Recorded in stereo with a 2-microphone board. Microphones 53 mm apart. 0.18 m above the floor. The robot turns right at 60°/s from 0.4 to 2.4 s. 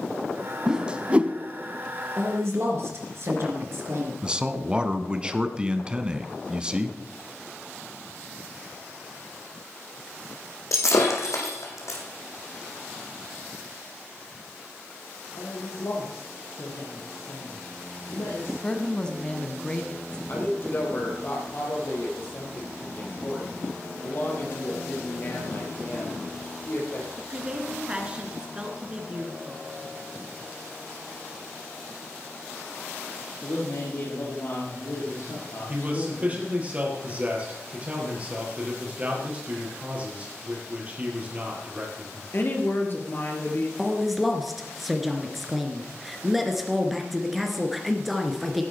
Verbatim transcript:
All is lost, Sir John exclaimed. The salt water would short the antennae, you see. All is lost, Sir John exclaimed. Burton was a man of great... I moved it over, thought probably it was something important, belonging to a busy man like him. Today's passion is felt to be beautiful. The little man gave a little long. He was sufficiently self-possessed to tell himself that it was doubtless due to causes with which he was not directly. Any words of mine would be... All is lost, Sir John exclaimed. Let us fall back to the castle and die fighting.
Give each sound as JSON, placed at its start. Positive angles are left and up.
{"t": 0.7, "sound": "a whoosh", "side_deg": -15, "distance_m": 0.7}
{"t": 2.2, "sound": "a man speaking", "side_deg": -45, "distance_m": 3.5}
{"t": 4.2, "sound": "a man speaking", "side_deg": -20, "distance_m": 1.2}
{"t": 10.7, "sound": "breaking glass", "side_deg": 75, "distance_m": 3.5}
{"t": 15.4, "sound": "a man speaking", "side_deg": 75, "distance_m": 4.5}
{"t": 18.6, "sound": "a woman speaking", "side_deg": 20, "distance_m": 1.3}
{"t": 20.3, "sound": "a woman speaking", "side_deg": 50, "distance_m": 5.0}
{"t": 27.2, "sound": "a woman speaking", "side_deg": -20, "distance_m": 2.5}
{"t": 33.4, "sound": "a man speaking", "side_deg": 75, "distance_m": 7.5}
{"t": 35.7, "sound": "a man speaking", "side_deg": -30, "distance_m": 5.0}
{"t": 42.3, "sound": "a woman speaking", "side_deg": 45, "distance_m": 3.5}
{"t": 43.8, "sound": "a man speaking", "side_deg": 0, "distance_m": 2.5}